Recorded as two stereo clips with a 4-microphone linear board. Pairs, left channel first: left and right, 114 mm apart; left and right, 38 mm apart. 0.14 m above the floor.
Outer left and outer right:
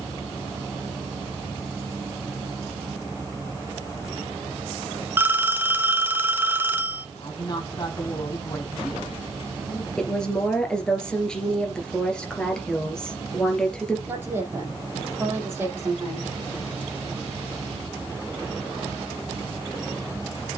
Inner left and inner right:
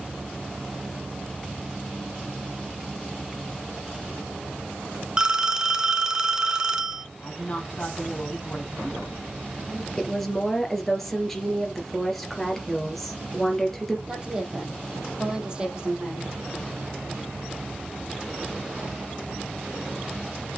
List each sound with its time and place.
5.2 s a phone ringing: 20° right (ahead or behind), 1.1 m
7.2 s a woman speaking: 35° left (ahead or behind), 5 m
10.0 s a woman speaking: 5° left (ahead or behind), 2.5 m
14.1 s a woman speaking: 20° right (ahead or behind), 4.5 m